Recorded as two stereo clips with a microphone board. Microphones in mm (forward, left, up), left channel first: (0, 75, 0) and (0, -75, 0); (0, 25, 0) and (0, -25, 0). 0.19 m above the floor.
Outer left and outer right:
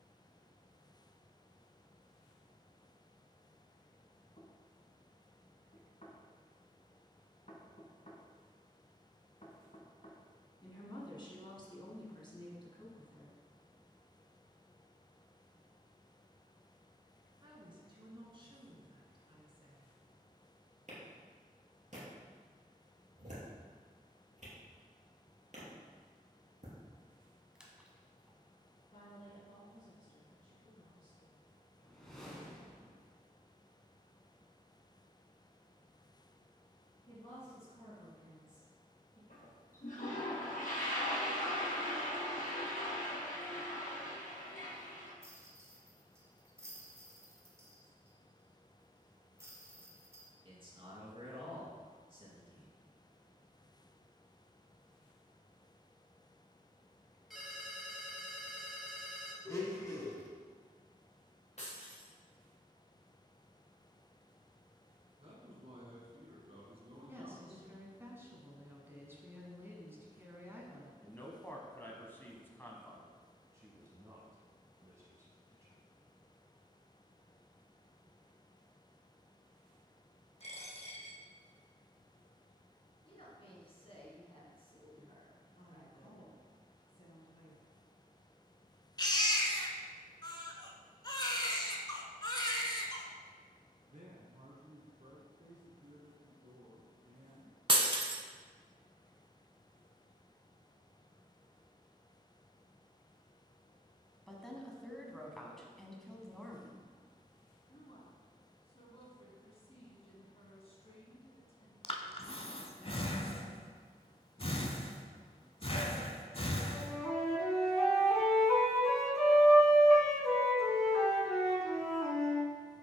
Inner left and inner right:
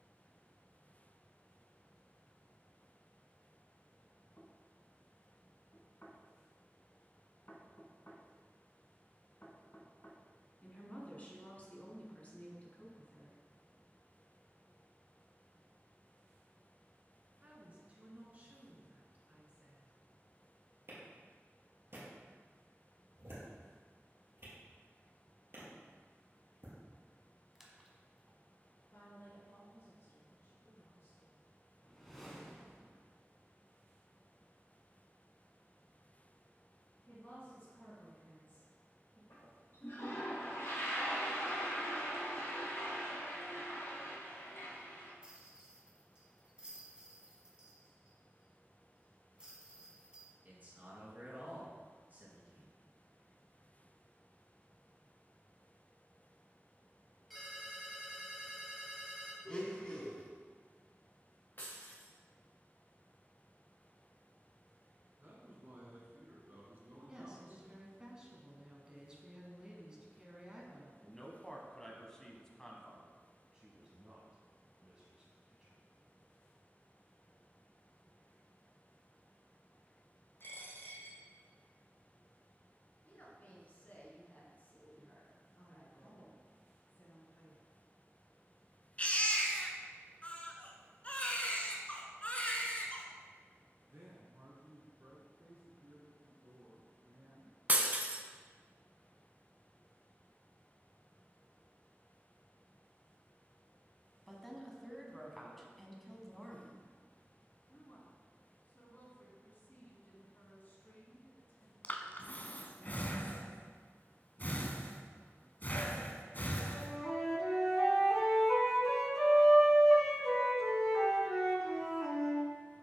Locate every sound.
4.4 s knocking: 45° left (ahead or behind), 1.1 m
10.6 s a woman speaking: 30° left (ahead or behind), 1.8 m
17.4 s a woman speaking: 30° right (ahead or behind), 1.8 m
20.9 s a clap: 55° right (ahead or behind), 3 m
27.6 s a splash: 5° right (ahead or behind), 1.2 m
28.9 s a woman speaking: 60° left (ahead or behind), 3 m
31.8 s a whoosh: 5° left (ahead or behind), 1.7 m
37.1 s a woman speaking: 40° left (ahead or behind), 2 m
39.3 s a toilet flushing: 65° left (ahead or behind), 2.5 m
45.2 s a rattle: 20° right (ahead or behind), 1.4 m
50.5 s a man speaking: 35° right (ahead or behind), 2.5 m
57.3 s a ringtone: centre (ahead or behind), 2.5 m
59.5 s a blender: 20° left (ahead or behind), 1.3 m
61.6 s breaking glass: 45° left (ahead or behind), 2.5 m
65.2 s a man speaking: 40° right (ahead or behind), 2 m
67.1 s a woman speaking: 15° right (ahead or behind), 1.3 m
71.0 s a man speaking: 15° left (ahead or behind), 1.0 m
73.5 s a man speaking: 20° right (ahead or behind), 1.0 m
80.4 s a dropped coin: 45° left (ahead or behind), 1.3 m
83.0 s a woman speaking: 40° left (ahead or behind), 1.8 m
85.6 s a woman speaking: 40° left (ahead or behind), 2 m
89.0 s a baby crying: 30° left (ahead or behind), 0.8 m
93.8 s a man speaking: 55° right (ahead or behind), 1.9 m
97.7 s breaking glass: 35° right (ahead or behind), 0.6 m
104.3 s a woman speaking: 5° left (ahead or behind), 1.1 m
107.7 s a woman speaking: 40° left (ahead or behind), 1.6 m
111.8 s breathing: 40° left (ahead or behind), 0.6 m
116.7 s a flute: centre (ahead or behind), 1.7 m